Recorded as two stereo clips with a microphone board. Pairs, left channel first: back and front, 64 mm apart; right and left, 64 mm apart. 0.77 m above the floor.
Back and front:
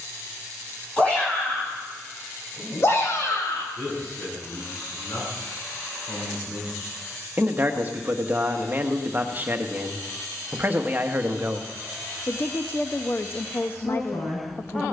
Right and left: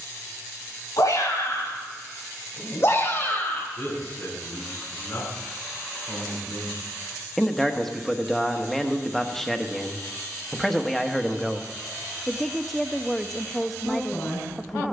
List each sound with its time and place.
1.0 s a shout: 110° right, 5 m; by 3.7 s 150° right, 3.5 m
3.8 s a man speaking: 140° right, 6 m
7.4 s a man speaking: 10° right, 1.0 m
12.3 s a woman speaking: 175° right, 0.6 m
13.7 s a woman speaking: 145° right, 7.5 m